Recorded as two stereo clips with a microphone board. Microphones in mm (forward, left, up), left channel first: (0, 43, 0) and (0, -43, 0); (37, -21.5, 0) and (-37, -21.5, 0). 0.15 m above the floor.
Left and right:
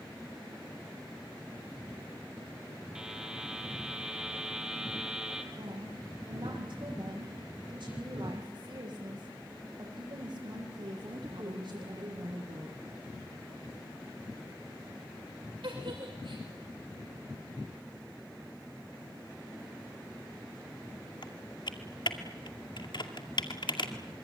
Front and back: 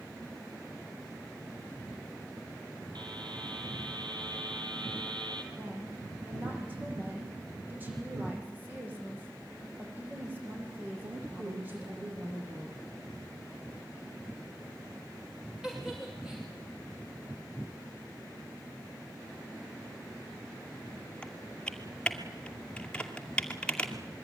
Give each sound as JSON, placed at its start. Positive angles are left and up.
{"t": 3.0, "sound": "a buzzer", "azimuth_deg": -170, "distance_m": 2.5}
{"t": 5.5, "sound": "a woman speaking", "azimuth_deg": -115, "distance_m": 9.5}
{"t": 11.0, "sound": "a woman speaking", "azimuth_deg": -125, "distance_m": 5.0}
{"t": 15.6, "sound": "a giggle", "azimuth_deg": -100, "distance_m": 6.5}
{"t": 21.2, "sound": "typing on a keyboard", "azimuth_deg": 75, "distance_m": 2.5}